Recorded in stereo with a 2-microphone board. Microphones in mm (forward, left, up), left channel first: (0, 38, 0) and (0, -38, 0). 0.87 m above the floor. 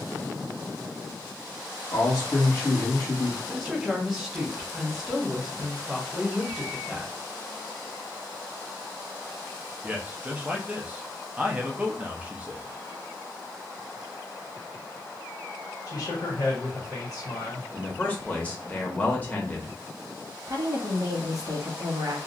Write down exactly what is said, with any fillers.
All spring shooting should be... Mister Jarvis stooped and, still listening, softly lifted the cat. Yes, just like this. I have a coat now, she said. She shook her head with a faint smile. In the first place, they are well attended. How do you know if you made a mistake of Iraq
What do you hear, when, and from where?
1.9 s a man speaking: 50° left (ahead or behind), 1.5 m
3.5 s a woman speaking: centre (ahead or behind), 1.4 m
9.8 s a man speaking: 20° right (ahead or behind), 0.6 m
15.9 s a man speaking: 55° left (ahead or behind), 1.6 m
17.7 s a man speaking: 20° left (ahead or behind), 1.0 m
20.5 s a woman speaking: 50° right (ahead or behind), 0.8 m